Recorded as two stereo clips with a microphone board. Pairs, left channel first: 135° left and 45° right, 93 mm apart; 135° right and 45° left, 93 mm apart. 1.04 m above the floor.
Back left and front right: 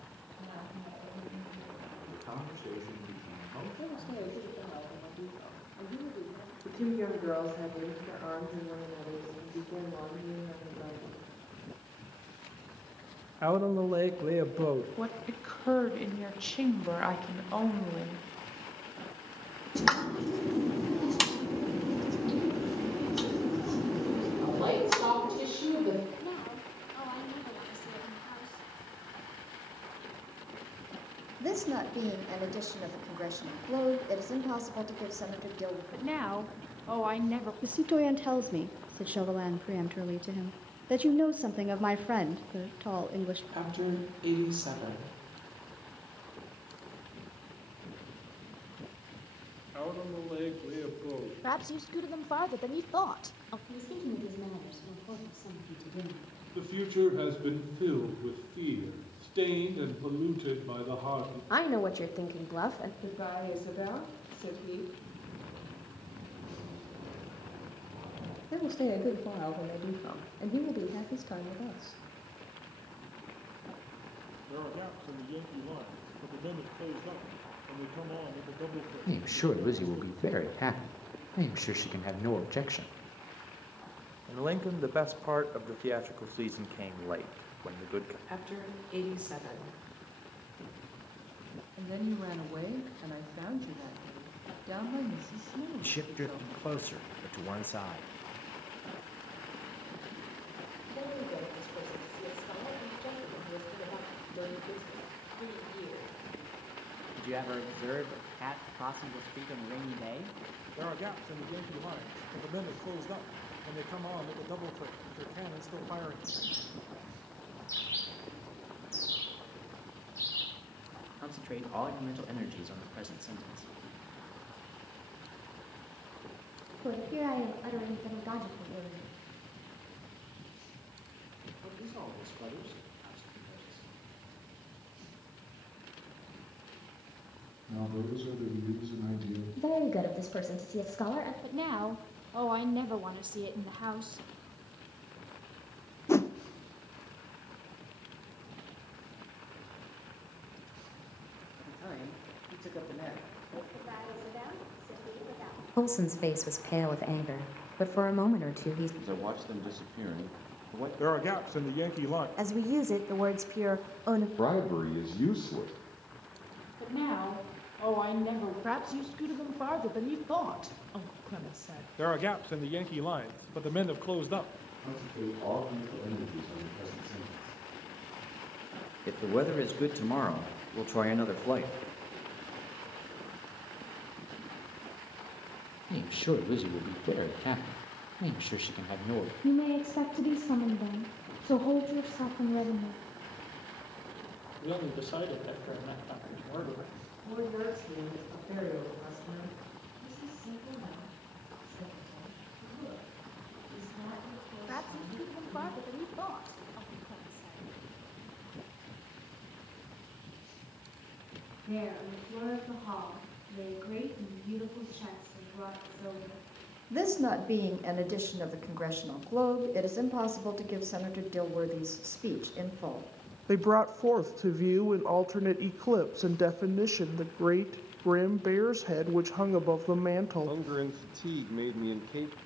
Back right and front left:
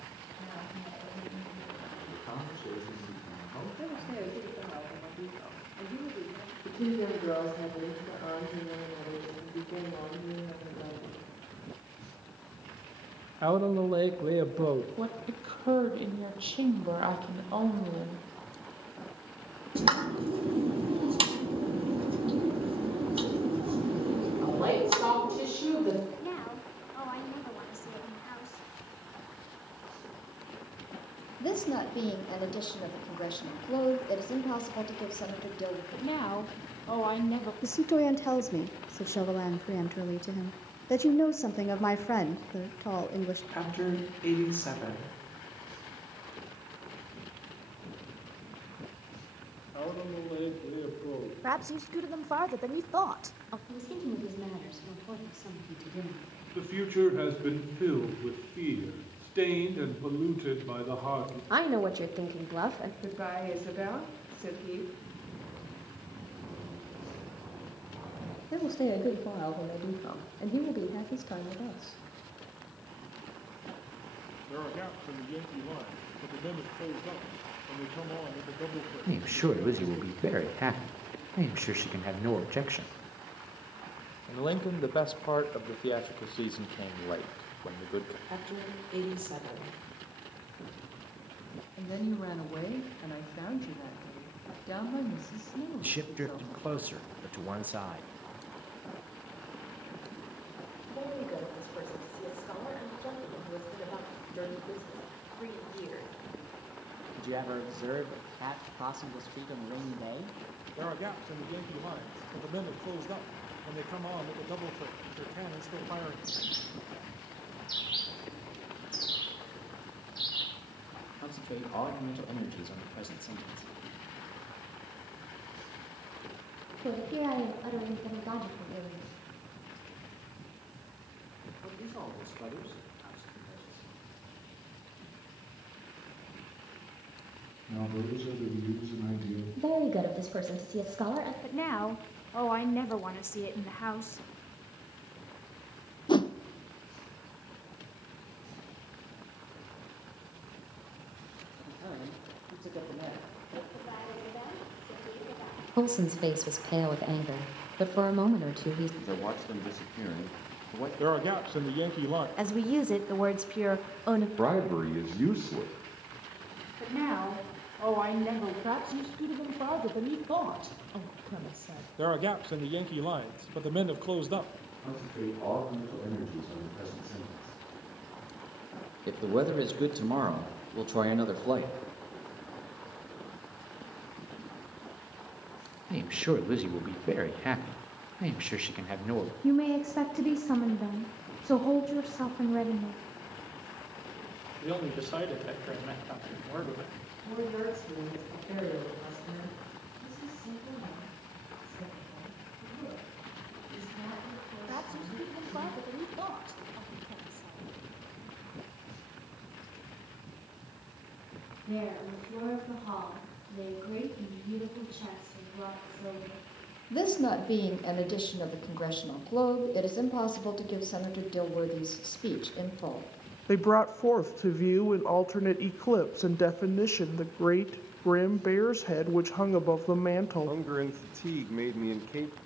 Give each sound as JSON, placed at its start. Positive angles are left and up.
{"t": 0.4, "sound": "a woman speaking", "azimuth_deg": -55, "distance_m": 5.5}
{"t": 2.0, "sound": "a man speaking", "azimuth_deg": -95, "distance_m": 3.0}
{"t": 3.8, "sound": "a woman speaking", "azimuth_deg": 120, "distance_m": 2.5}
{"t": 6.7, "sound": "a woman speaking", "azimuth_deg": -150, "distance_m": 2.5}
{"t": 13.4, "sound": "a man speaking", "azimuth_deg": 10, "distance_m": 0.7}
{"t": 15.0, "sound": "a woman speaking", "azimuth_deg": 50, "distance_m": 1.4}
{"t": 19.8, "sound": "a pop", "azimuth_deg": 45, "distance_m": 1.4}
{"t": 24.4, "sound": "a woman speaking", "azimuth_deg": -20, "distance_m": 4.0}
{"t": 26.1, "sound": "a woman speaking", "azimuth_deg": 165, "distance_m": 2.0}
{"t": 31.4, "sound": "a woman speaking", "azimuth_deg": -100, "distance_m": 1.5}
{"t": 35.9, "sound": "a woman speaking", "azimuth_deg": -120, "distance_m": 1.1}
{"t": 37.6, "sound": "a woman speaking", "azimuth_deg": -110, "distance_m": 0.7}
{"t": 43.5, "sound": "a woman speaking", "azimuth_deg": -70, "distance_m": 2.5}
{"t": 49.7, "sound": "a man speaking", "azimuth_deg": -135, "distance_m": 2.0}
{"t": 51.4, "sound": "a woman speaking", "azimuth_deg": 95, "distance_m": 0.5}
{"t": 53.7, "sound": "a woman speaking", "azimuth_deg": 125, "distance_m": 3.5}
{"t": 56.5, "sound": "a man speaking", "azimuth_deg": -20, "distance_m": 2.0}
{"t": 61.5, "sound": "a woman speaking", "azimuth_deg": 85, "distance_m": 1.0}
{"t": 63.0, "sound": "a woman speaking", "azimuth_deg": 120, "distance_m": 1.9}
{"t": 64.9, "sound": "snoring", "azimuth_deg": -20, "distance_m": 2.5}
{"t": 68.5, "sound": "a woman speaking", "azimuth_deg": 180, "distance_m": 1.4}
{"t": 74.5, "sound": "a man speaking", "azimuth_deg": -55, "distance_m": 1.3}
{"t": 79.1, "sound": "a man speaking", "azimuth_deg": 95, "distance_m": 1.1}
{"t": 84.3, "sound": "a man speaking", "azimuth_deg": -110, "distance_m": 0.8}
{"t": 88.3, "sound": "a woman speaking", "azimuth_deg": 30, "distance_m": 3.0}
{"t": 91.8, "sound": "a woman speaking", "azimuth_deg": -90, "distance_m": 1.6}
{"t": 95.8, "sound": "a man speaking", "azimuth_deg": 95, "distance_m": 0.6}
{"t": 100.9, "sound": "a woman speaking", "azimuth_deg": 160, "distance_m": 4.0}
{"t": 107.2, "sound": "a man speaking", "azimuth_deg": 20, "distance_m": 1.0}
{"t": 110.8, "sound": "a man speaking", "azimuth_deg": 5, "distance_m": 1.2}
{"t": 116.2, "sound": "a bird", "azimuth_deg": -165, "distance_m": 3.0}
{"t": 121.2, "sound": "a man speaking", "azimuth_deg": -125, "distance_m": 1.7}
{"t": 126.8, "sound": "a woman speaking", "azimuth_deg": 10, "distance_m": 1.9}
{"t": 131.6, "sound": "a man speaking", "azimuth_deg": -25, "distance_m": 3.5}
{"t": 137.7, "sound": "a man speaking", "azimuth_deg": -15, "distance_m": 7.5}
{"t": 139.6, "sound": "a woman speaking", "azimuth_deg": 85, "distance_m": 1.1}
{"t": 141.4, "sound": "a woman speaking", "azimuth_deg": -70, "distance_m": 1.1}
{"t": 146.1, "sound": "a whoosh", "azimuth_deg": -165, "distance_m": 0.5}
{"t": 151.6, "sound": "a man speaking", "azimuth_deg": 55, "distance_m": 1.7}
{"t": 153.7, "sound": "a woman speaking", "azimuth_deg": -105, "distance_m": 3.5}
{"t": 155.8, "sound": "a woman speaking", "azimuth_deg": 75, "distance_m": 1.0}
{"t": 159.0, "sound": "a man speaking", "azimuth_deg": -85, "distance_m": 1.5}
{"t": 161.0, "sound": "a man speaking", "azimuth_deg": 80, "distance_m": 1.0}
{"t": 162.4, "sound": "a woman speaking", "azimuth_deg": -25, "distance_m": 0.7}
{"t": 164.4, "sound": "a man speaking", "azimuth_deg": 110, "distance_m": 1.1}
{"t": 166.8, "sound": "a woman speaking", "azimuth_deg": 110, "distance_m": 3.0}
{"t": 168.6, "sound": "a woman speaking", "azimuth_deg": 35, "distance_m": 1.0}
{"t": 172.0, "sound": "a man speaking", "azimuth_deg": 65, "distance_m": 0.7}
{"t": 174.8, "sound": "a man speaking", "azimuth_deg": -25, "distance_m": 7.5}
{"t": 179.1, "sound": "a man speaking", "azimuth_deg": 70, "distance_m": 1.2}
{"t": 185.9, "sound": "a man speaking", "azimuth_deg": 125, "distance_m": 1.1}
{"t": 189.4, "sound": "a woman speaking", "azimuth_deg": 130, "distance_m": 1.1}
{"t": 194.6, "sound": "a man speaking", "azimuth_deg": 130, "distance_m": 2.5}
{"t": 197.2, "sound": "a woman speaking", "azimuth_deg": -15, "distance_m": 7.0}
{"t": 200.0, "sound": "a woman speaking", "azimuth_deg": -20, "distance_m": 8.5}
{"t": 204.7, "sound": "a woman speaking", "azimuth_deg": 65, "distance_m": 1.6}
{"t": 211.7, "sound": "a woman speaking", "azimuth_deg": 25, "distance_m": 8.0}
{"t": 216.9, "sound": "a woman speaking", "azimuth_deg": -105, "distance_m": 1.5}
{"t": 223.5, "sound": "a woman speaking", "azimuth_deg": -85, "distance_m": 0.5}
{"t": 230.5, "sound": "a man speaking", "azimuth_deg": -15, "distance_m": 0.6}